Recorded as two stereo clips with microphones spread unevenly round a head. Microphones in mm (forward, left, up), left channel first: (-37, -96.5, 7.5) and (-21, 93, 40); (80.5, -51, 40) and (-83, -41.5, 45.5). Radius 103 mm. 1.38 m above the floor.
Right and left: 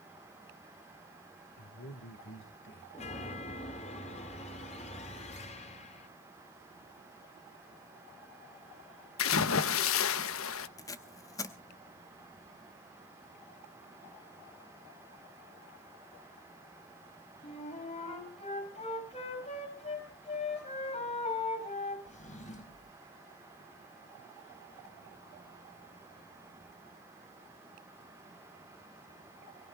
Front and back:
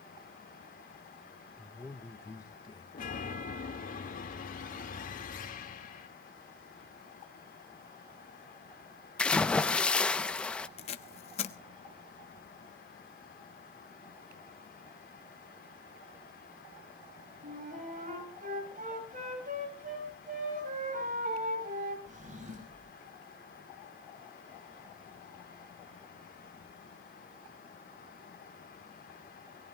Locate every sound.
1.6 s a man speaking: 90° right, 1.6 m; by 2.8 s 65° right, 1.8 m
2.9 s a chime: 35° right, 1.8 m
9.2 s a splash: 85° right, 0.7 m
10.8 s tape being pulled: 20° right, 0.9 m
17.4 s a flute: 150° right, 7 m
22.1 s a drawer: 145° right, 5 m